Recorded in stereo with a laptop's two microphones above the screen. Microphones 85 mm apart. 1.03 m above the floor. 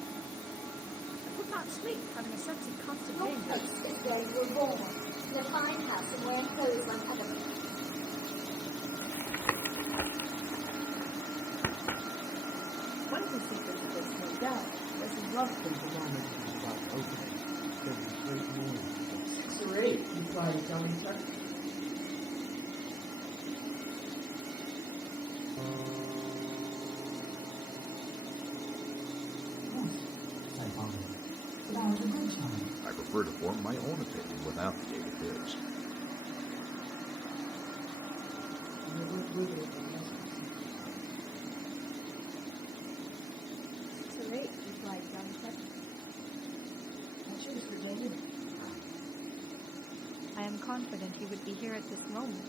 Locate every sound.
1.3 s a woman speaking: 5° right (ahead or behind), 1.0 m
3.1 s a woman speaking: 75° left (ahead or behind), 4.5 m
9.0 s tapping: 25° left (ahead or behind), 0.9 m
13.1 s a woman speaking: 30° left (ahead or behind), 1.9 m
15.6 s a woman speaking: 45° right (ahead or behind), 1.6 m
19.3 s a woman speaking: 55° left (ahead or behind), 4 m
25.6 s a piano: 50° right (ahead or behind), 2 m
29.7 s a man speaking: 80° left, 7 m
32.8 s a man speaking: 5° left (ahead or behind), 0.9 m
38.8 s a man speaking: 65° left (ahead or behind), 9.5 m
43.9 s a woman speaking: 40° left (ahead or behind), 1.6 m
47.3 s a man speaking: 75° left (ahead or behind), 9 m
50.4 s a woman speaking: 15° left (ahead or behind), 0.6 m